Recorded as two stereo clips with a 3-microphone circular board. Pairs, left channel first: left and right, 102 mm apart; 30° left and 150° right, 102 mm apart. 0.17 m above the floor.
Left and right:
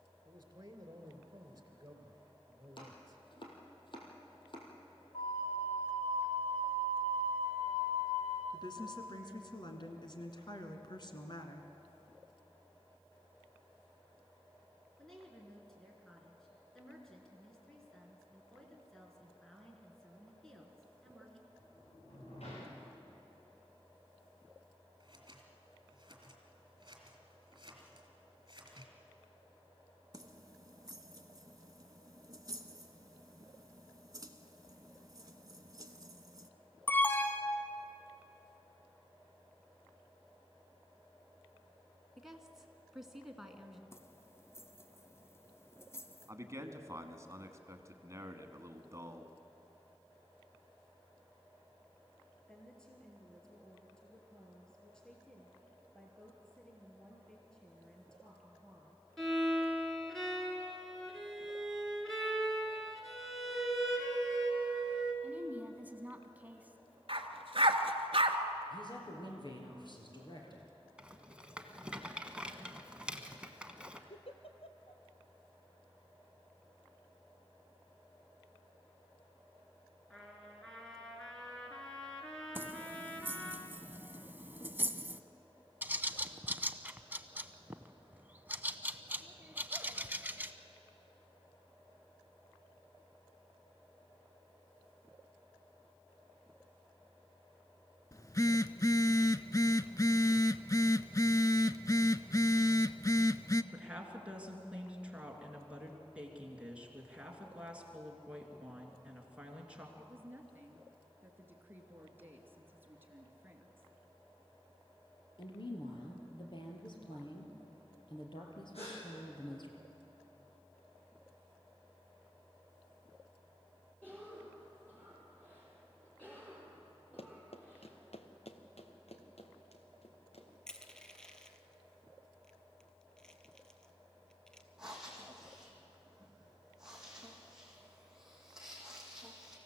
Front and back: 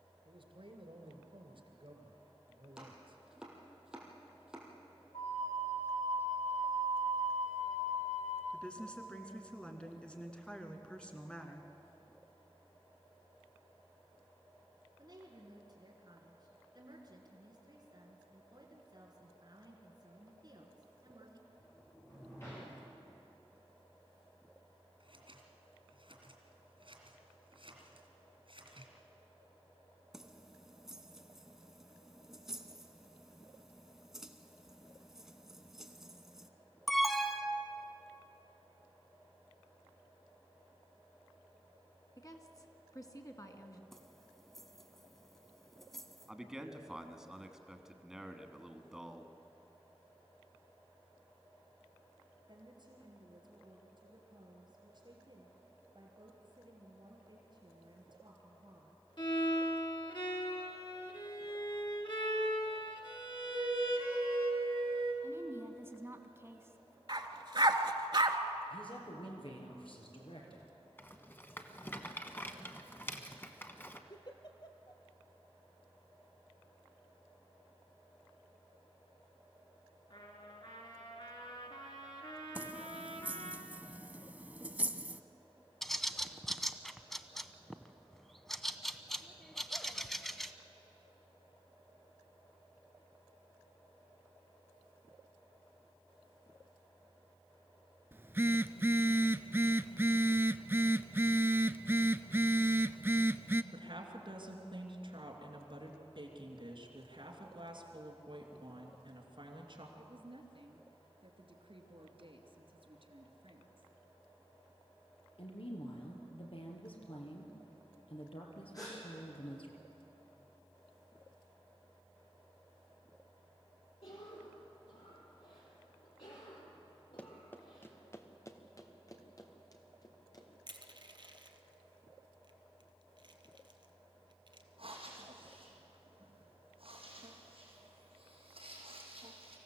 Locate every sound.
0.2 s a man speaking: 140° right, 2.5 m
2.8 s chopping: 125° left, 3 m
5.1 s a flute: 60° left, 3.5 m
8.5 s a woman speaking: 105° left, 1.9 m
15.0 s a woman speaking: 175° left, 2.5 m
21.5 s a sliding door: 95° left, 9.5 m
25.0 s scissors: 130° right, 2.5 m
30.1 s keys jangling: 65° right, 1.0 m
36.9 s an alarm: 120° left, 1.0 m
42.2 s a woman speaking: 5° right, 1.8 m
43.9 s keys jangling: 115° left, 0.8 m
46.3 s a man speaking: 70° right, 1.4 m
52.5 s a woman speaking: 170° left, 2.5 m
59.2 s a violin: straight ahead, 2.5 m
63.5 s a flute: 175° right, 3 m
65.2 s a woman speaking: 140° right, 1.4 m
67.1 s a dog barking: 115° right, 1.2 m
68.7 s a man speaking: 55° left, 4 m
71.0 s a rattle: 20° right, 1.2 m
74.1 s a giggle: 75° left, 1.5 m
80.1 s a trumpet: 10° left, 2.5 m
82.5 s keys jangling: 110° right, 0.7 m
85.8 s a bird: 50° right, 0.7 m
98.1 s a phone buzzing: 145° left, 0.5 m
103.7 s a woman speaking: 170° right, 3 m
110.0 s a woman speaking: 160° right, 2.5 m
115.4 s a woman speaking: 55° left, 3 m
118.7 s a gasp: 85° left, 8 m
124.0 s a cough: 10° left, 4 m
127.2 s running footsteps: 110° left, 1.3 m; by 130.5 s 80° left, 3 m
130.7 s crushing: 175° left, 1.3 m
134.8 s breathing: 175° right, 4 m